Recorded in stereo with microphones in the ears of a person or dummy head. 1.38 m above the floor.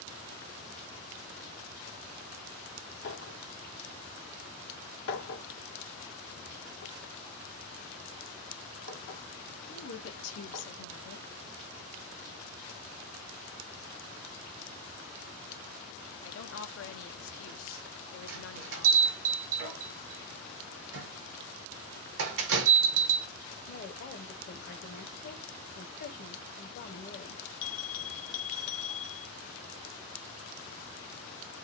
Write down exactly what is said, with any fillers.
We're a bit too survival. They don't offer any excuse. There is none to offer. Mary Ellen became argumentative, impatient, and domineering.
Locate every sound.
3.0 s a clink: 70° left (ahead or behind), 2.5 m
9.7 s a woman speaking: 90° left, 1.7 m
16.2 s a woman speaking: 65° left (ahead or behind), 0.7 m
18.3 s a bell: 70° right (ahead or behind), 1.4 m
23.7 s a woman speaking: 50° left (ahead or behind), 1.1 m
27.6 s a bell: 75° left (ahead or behind), 1.1 m